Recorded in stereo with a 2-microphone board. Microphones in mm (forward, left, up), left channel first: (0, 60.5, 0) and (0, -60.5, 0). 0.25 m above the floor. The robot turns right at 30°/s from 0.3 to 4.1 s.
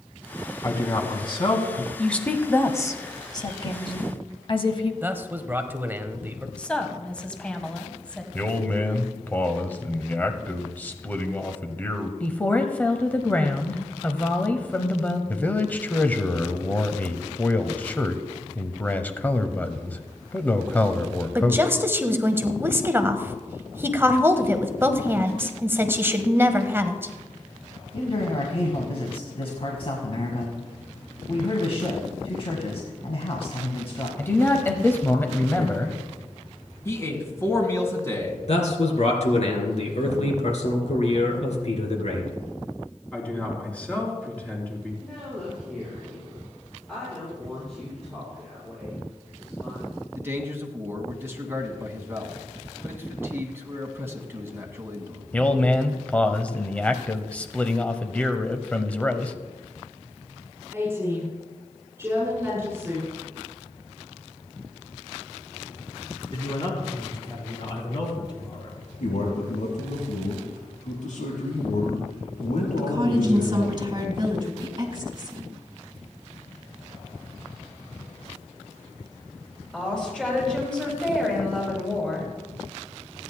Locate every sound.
0.6 s a man speaking: 40° left, 2 m; by 1.9 s 75° left, 2 m
2.0 s a woman speaking: 5° left (ahead or behind), 1.5 m; by 4.9 s 40° left (ahead or behind), 1.5 m
5.0 s a man speaking: 15° right (ahead or behind), 1.0 m
6.6 s a woman speaking: 10° left (ahead or behind), 1.7 m
8.3 s a man speaking: 15° left (ahead or behind), 1.2 m
12.2 s a woman speaking: 10° left (ahead or behind), 1.0 m
15.3 s a man speaking: 15° left (ahead or behind), 1.0 m
21.4 s a woman speaking: 20° right (ahead or behind), 1.1 m
27.9 s a man speaking: 45° left (ahead or behind), 1.9 m
34.2 s a man speaking: 15° left (ahead or behind), 1.1 m
36.9 s a man speaking: 25° left (ahead or behind), 3 m
38.5 s a man speaking: 60° left (ahead or behind), 3 m
43.1 s a man speaking: 10° left (ahead or behind), 4.5 m
45.0 s a woman speaking: 5° left (ahead or behind), 6.5 m
50.1 s a man speaking: 20° right (ahead or behind), 2.5 m
55.3 s a man speaking: 10° left (ahead or behind), 1.0 m
60.7 s a woman speaking: 20° right (ahead or behind), 8 m
66.3 s a man speaking: 35° left (ahead or behind), 5 m
69.0 s a man speaking: 75° left (ahead or behind), 5 m
72.8 s a woman speaking: 35° right (ahead or behind), 3 m
79.7 s a woman speaking: 5° left (ahead or behind), 6.5 m